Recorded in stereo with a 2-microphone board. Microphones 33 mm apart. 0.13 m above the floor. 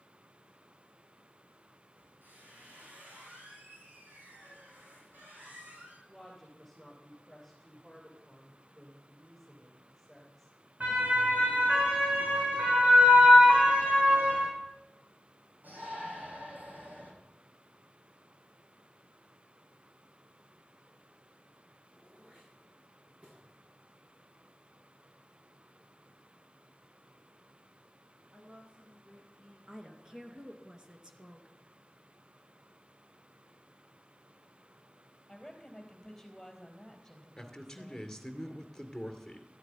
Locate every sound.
2.0 s a squeak: 80° right, 8 m
6.1 s a woman speaking: 5° right (ahead or behind), 7 m
10.8 s a siren: 60° right (ahead or behind), 9 m; by 14.5 s 50° right (ahead or behind), 4.5 m
15.6 s a shout: 70° right (ahead or behind), 5.5 m
21.9 s throat clearing: 35° right (ahead or behind), 8.5 m
28.3 s a woman speaking: 45° right (ahead or behind), 9.5 m
29.7 s a woman speaking: 20° right (ahead or behind), 2.5 m
35.3 s a woman speaking: 10° left (ahead or behind), 3.5 m
37.4 s a man speaking: 15° left (ahead or behind), 2 m